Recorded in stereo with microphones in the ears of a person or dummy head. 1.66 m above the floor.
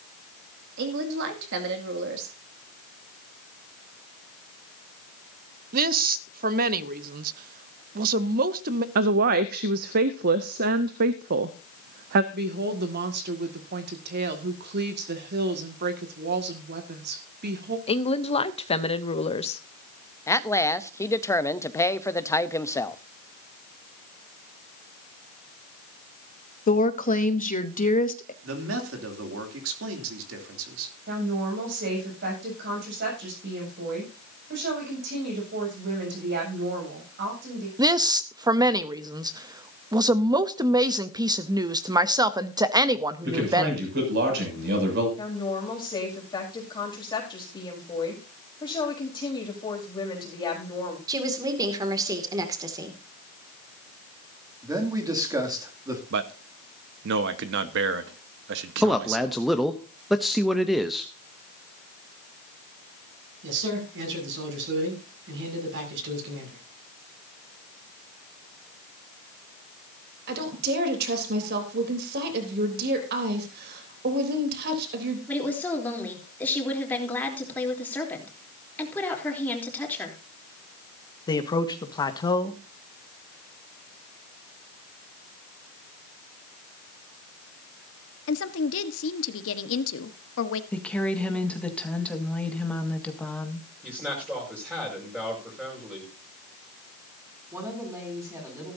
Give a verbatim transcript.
England liked feminine rulers. This, for many reasons, was a most... Am- As a wife, she was faithless and faithful. Hath behold the monster with the pointed tail, who cleaves the hills and breaketh walls and weapons. Behold... England liked feminine rulers. At last, he determined to pay for the type himself. Thor claims your dearest... The method of the work explains these differences. Shall normal, safe, effective contraceptives be employed? Or shall we continue to force women to the abnormal, often... De- this, for many reasons, was a most amazing piece of news to myself and to anyone who we knew better. We can find you good lodging in the other village. Shall normal, safe, effective contraceptives be employed? Or shall we continue to force women to the abnormal? She was leaping from her seat in ecstasy. Then we discussed the... But... No, I could not bear it. I should kill Pull up, myself. Lads, a little. Let's see what it is. Yes, sir, answered the soldier saluting, and handed the package to his commander. I don't dare to trust myself within sight of your dear eyes, or within touch of your... But it was so lonely that she would have been glad to play with the serpent, and put out her hand to touch her. They approached the plateau. And something did seem to be getting into, or wake... They carried him into the tent and laid him on the divan. He snatched off his hat and bowed profoundly. One of the ladies had a little...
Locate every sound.
0.8 s a woman speaking: 65° right (ahead or behind), 2.5 m
5.7 s a woman speaking: 50° right (ahead or behind), 0.8 m
8.9 s a woman speaking: 50° right (ahead or behind), 0.5 m
12.3 s a woman speaking: 55° right (ahead or behind), 1.9 m
17.9 s a woman speaking: 35° left (ahead or behind), 0.7 m
20.3 s a man speaking: 20° left (ahead or behind), 0.7 m
26.7 s a woman speaking: 45° left (ahead or behind), 0.9 m
28.4 s a man speaking: 80° right, 3 m
31.1 s a woman speaking: 60° right (ahead or behind), 7.5 m
37.8 s a woman speaking: 20° right (ahead or behind), 0.7 m
43.2 s a man speaking: 60° right (ahead or behind), 7 m
45.2 s a woman speaking: 25° left (ahead or behind), 4 m
51.1 s a woman speaking: 20° right (ahead or behind), 2.5 m
54.6 s a man speaking: 15° right (ahead or behind), 2.5 m
56.1 s a man speaking: 65° right (ahead or behind), 1.2 m
58.8 s a man speaking: centre (ahead or behind), 0.7 m
63.4 s a man speaking: 70° right (ahead or behind), 7 m
70.3 s a woman speaking: 60° right (ahead or behind), 3.5 m
75.3 s a woman speaking: 10° left (ahead or behind), 3.5 m
81.3 s a man speaking: 30° left (ahead or behind), 1.4 m
88.3 s a woman speaking: 75° left (ahead or behind), 1.3 m
90.7 s a woman speaking: 10° left (ahead or behind), 1.7 m
93.8 s a man speaking: 15° right (ahead or behind), 5 m
97.5 s a woman speaking: 15° right (ahead or behind), 6.5 m